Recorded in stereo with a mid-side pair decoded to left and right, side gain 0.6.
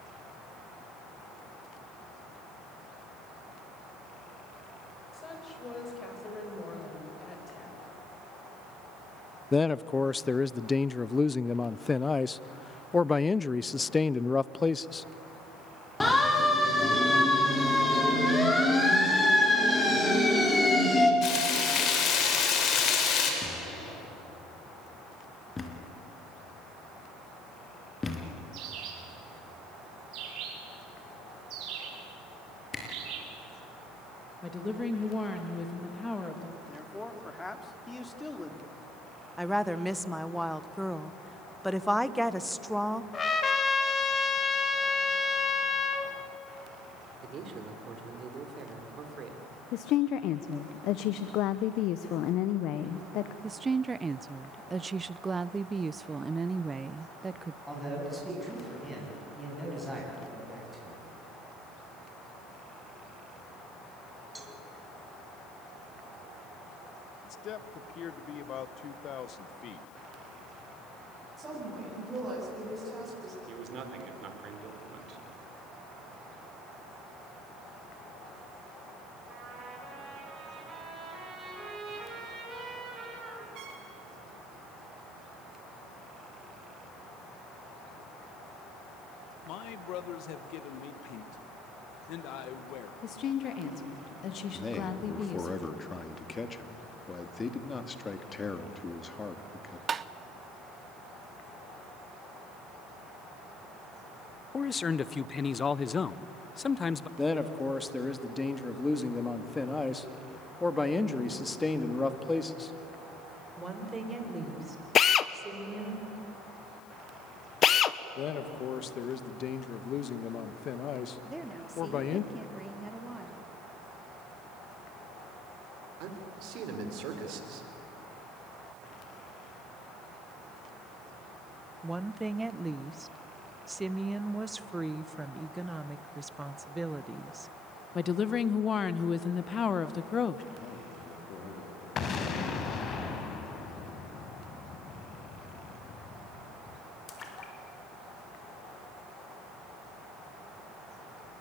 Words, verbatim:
Such was Catherine Morland at ten. Then, of course, there is the danger of losing them on thin ice or by injury sustained in rough places. By delivering the warrant within the power of them. Therefore, perhaps, he is still living. I rather miss my wild girl, but if I get a strong... The stranger answered that she should gladly be useful in any way that could... The stranger answered that she should gladly be useful in any way that could... Although, to speak true for him, he had no desire to go back to her. Its depth appeared to be about two thousand feet. Suddenly, he realized that his task was... It was nothing if not grandiloquent. My brothers have given me paint, and I wear it. The stranger answered that she should they gladly be useful. They were forever trying to catch him, but they did not strike terror into his heart because... Horace earned a few pennies all his own, sometimes by... Then, of course, there is the danger of losing them on thin ice or by injury sustained in rough places. One thing at least, seeing him. Then, of course, there is the danger of losing them on thin ice or by in... I've seen them in circuses. One thing at least, Simeon was free from economic responsibilities. By delivering Huarn, who was in the power of the Grove.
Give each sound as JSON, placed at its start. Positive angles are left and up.
{"t": 5.1, "sound": "a woman speaking", "azimuth_deg": 30, "distance_m": 7.5}
{"t": 9.5, "sound": "a man speaking", "azimuth_deg": 20, "distance_m": 0.5}
{"t": 16.0, "sound": "a siren", "azimuth_deg": 15, "distance_m": 5.0}
{"t": 21.2, "sound": "frying", "azimuth_deg": 50, "distance_m": 5.5}
{"t": 23.4, "sound": "a thud", "azimuth_deg": 20, "distance_m": 4.0}
{"t": 28.5, "sound": "a bird", "azimuth_deg": -60, "distance_m": 7.0}
{"t": 32.7, "sound": "a camera shutter", "azimuth_deg": 25, "distance_m": 8.0}
{"t": 34.4, "sound": "a woman speaking", "azimuth_deg": 15, "distance_m": 2.5}
{"t": 36.7, "sound": "a man speaking", "azimuth_deg": 15, "distance_m": 3.0}
{"t": 39.4, "sound": "a woman speaking", "azimuth_deg": 0, "distance_m": 1.3}
{"t": 43.1, "sound": "a trumpet", "azimuth_deg": 30, "distance_m": 3.5}
{"t": 47.2, "sound": "a man speaking", "azimuth_deg": -45, "distance_m": 4.5}
{"t": 49.7, "sound": "a woman speaking", "azimuth_deg": 65, "distance_m": 0.9}
{"t": 53.4, "sound": "a woman speaking", "azimuth_deg": -25, "distance_m": 0.5}
{"t": 57.7, "sound": "a man speaking", "azimuth_deg": 0, "distance_m": 10.0}
{"t": 64.3, "sound": "a cowbell", "azimuth_deg": -10, "distance_m": 4.0}
{"t": 67.2, "sound": "a man speaking", "azimuth_deg": 55, "distance_m": 1.3}
{"t": 71.4, "sound": "a woman speaking", "azimuth_deg": -25, "distance_m": 10.0}
{"t": 73.5, "sound": "a man speaking", "azimuth_deg": -55, "distance_m": 4.5}
{"t": 79.3, "sound": "a trumpet", "azimuth_deg": -25, "distance_m": 8.5}
{"t": 83.5, "sound": "a trumpet", "azimuth_deg": -60, "distance_m": 7.0}
{"t": 89.5, "sound": "a man speaking", "azimuth_deg": 70, "distance_m": 1.6}
{"t": 93.0, "sound": "a woman speaking", "azimuth_deg": 50, "distance_m": 3.0}
{"t": 94.5, "sound": "a man speaking", "azimuth_deg": 25, "distance_m": 2.0}
{"t": 99.9, "sound": "tapping", "azimuth_deg": -35, "distance_m": 0.7}
{"t": 104.5, "sound": "a man speaking", "azimuth_deg": 30, "distance_m": 0.9}
{"t": 107.2, "sound": "a man speaking", "azimuth_deg": 15, "distance_m": 2.0}
{"t": 113.6, "sound": "a woman speaking", "azimuth_deg": -25, "distance_m": 5.0}
{"t": 115.0, "sound": "a drill", "azimuth_deg": 45, "distance_m": 1.0}
{"t": 118.2, "sound": "a man speaking", "azimuth_deg": 55, "distance_m": 1.7}
{"t": 121.2, "sound": "a woman speaking", "azimuth_deg": -5, "distance_m": 2.5}
{"t": 126.0, "sound": "a man speaking", "azimuth_deg": -70, "distance_m": 4.0}
{"t": 131.8, "sound": "a woman speaking", "azimuth_deg": -15, "distance_m": 0.8}
{"t": 137.9, "sound": "a woman speaking", "azimuth_deg": 35, "distance_m": 0.9}
{"t": 140.5, "sound": "a man speaking", "azimuth_deg": 65, "distance_m": 4.0}
{"t": 142.0, "sound": "an explosion", "azimuth_deg": 45, "distance_m": 3.5}
{"t": 147.1, "sound": "a splash", "azimuth_deg": 40, "distance_m": 5.5}